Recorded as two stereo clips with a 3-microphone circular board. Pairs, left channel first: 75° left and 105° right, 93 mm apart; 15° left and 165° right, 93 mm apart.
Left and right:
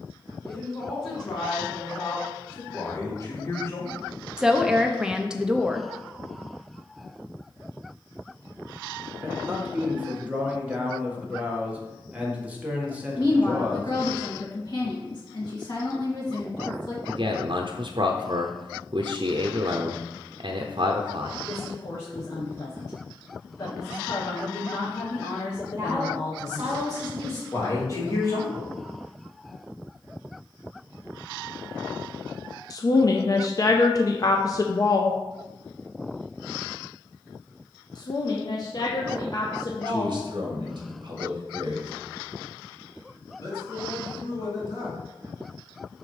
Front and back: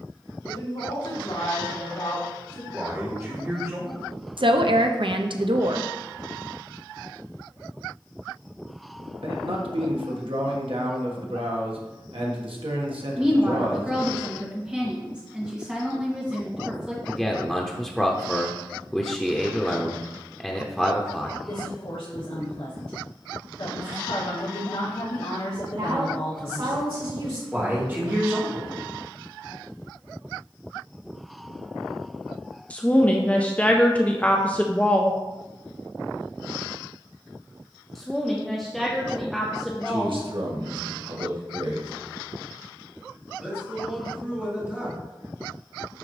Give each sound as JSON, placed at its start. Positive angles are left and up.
{"t": 0.5, "sound": "a woman speaking", "azimuth_deg": 35, "distance_m": 3.5}
{"t": 2.7, "sound": "a man speaking", "azimuth_deg": 135, "distance_m": 2.5}
{"t": 4.4, "sound": "a woman speaking", "azimuth_deg": 175, "distance_m": 0.7}
{"t": 9.2, "sound": "a man speaking", "azimuth_deg": 180, "distance_m": 1.5}
{"t": 13.2, "sound": "a woman speaking", "azimuth_deg": 115, "distance_m": 2.0}
{"t": 17.1, "sound": "a man speaking", "azimuth_deg": -75, "distance_m": 0.5}
{"t": 21.5, "sound": "a woman speaking", "azimuth_deg": 25, "distance_m": 3.5}
{"t": 25.7, "sound": "a woman speaking", "azimuth_deg": -155, "distance_m": 3.0}
{"t": 27.5, "sound": "a man speaking", "azimuth_deg": 125, "distance_m": 2.5}
{"t": 32.7, "sound": "a woman speaking", "azimuth_deg": 85, "distance_m": 0.6}
{"t": 38.0, "sound": "a woman speaking", "azimuth_deg": 105, "distance_m": 0.8}
{"t": 39.9, "sound": "a man speaking", "azimuth_deg": -140, "distance_m": 1.7}
{"t": 43.4, "sound": "a man speaking", "azimuth_deg": 120, "distance_m": 2.5}